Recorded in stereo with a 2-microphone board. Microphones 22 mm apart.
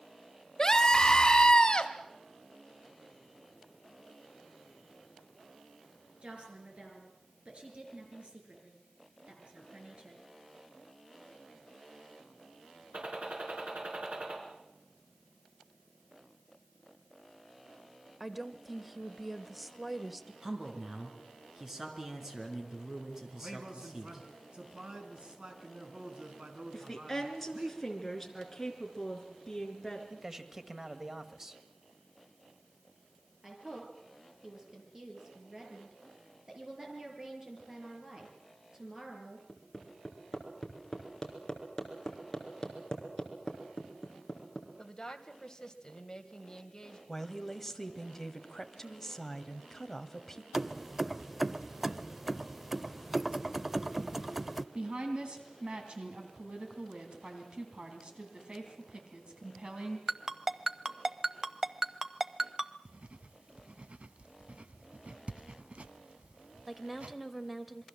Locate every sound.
0.6 s a scream: 30° left (ahead or behind), 1.7 m; by 1.9 s 50° left (ahead or behind), 2 m
6.2 s a woman speaking: 60° right (ahead or behind), 6 m
12.9 s a gunshot: 75° right (ahead or behind), 5.5 m
18.2 s a woman speaking: 5° right (ahead or behind), 1.4 m
20.4 s a man speaking: 15° right (ahead or behind), 4.5 m
23.3 s a man speaking: 45° right (ahead or behind), 4 m
26.7 s a woman speaking: 15° left (ahead or behind), 4 m
30.1 s a man speaking: 20° right (ahead or behind), 1.8 m
33.4 s a woman speaking: 25° right (ahead or behind), 6.5 m
39.5 s hammering: 25° left (ahead or behind), 4.5 m
44.8 s a woman speaking: 35° left (ahead or behind), 2 m
47.1 s a woman speaking: 20° left (ahead or behind), 1.7 m
50.5 s keys jangling: 5° right (ahead or behind), 0.6 m
54.8 s a woman speaking: 45° right (ahead or behind), 3 m
60.1 s a ringtone: 20° right (ahead or behind), 0.9 m
62.9 s writing: 75° right (ahead or behind), 0.7 m
66.7 s a woman speaking: centre (ahead or behind), 1.2 m